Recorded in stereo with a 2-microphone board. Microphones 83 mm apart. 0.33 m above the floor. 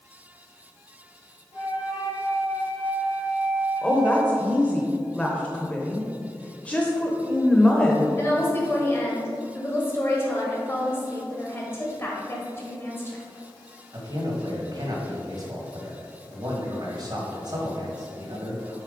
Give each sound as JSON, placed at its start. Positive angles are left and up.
{"t": 1.5, "sound": "a flute", "side_deg": 70, "distance_m": 1.2}
{"t": 3.8, "sound": "a woman speaking", "side_deg": 15, "distance_m": 0.8}
{"t": 8.2, "sound": "a woman speaking", "side_deg": 30, "distance_m": 1.2}
{"t": 13.9, "sound": "a man speaking", "side_deg": -50, "distance_m": 1.6}